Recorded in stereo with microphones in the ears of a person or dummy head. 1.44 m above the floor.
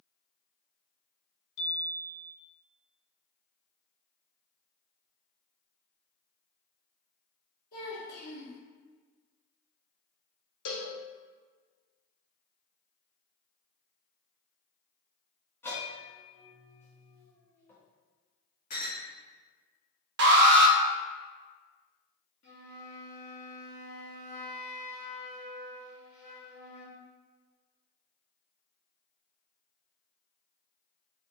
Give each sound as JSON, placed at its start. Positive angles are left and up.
{"t": 1.6, "sound": "a chime", "side_deg": 60, "distance_m": 0.7}
{"t": 7.7, "sound": "a child speaking", "side_deg": 55, "distance_m": 1.9}
{"t": 10.7, "sound": "a cowbell", "side_deg": 60, "distance_m": 0.8}
{"t": 15.6, "sound": "a bell", "side_deg": 5, "distance_m": 1.2}
{"t": 18.7, "sound": "a clink", "side_deg": 40, "distance_m": 1.7}
{"t": 20.2, "sound": "an alarm", "side_deg": -50, "distance_m": 0.9}
{"t": 22.4, "sound": "a flute", "side_deg": 35, "distance_m": 1.4}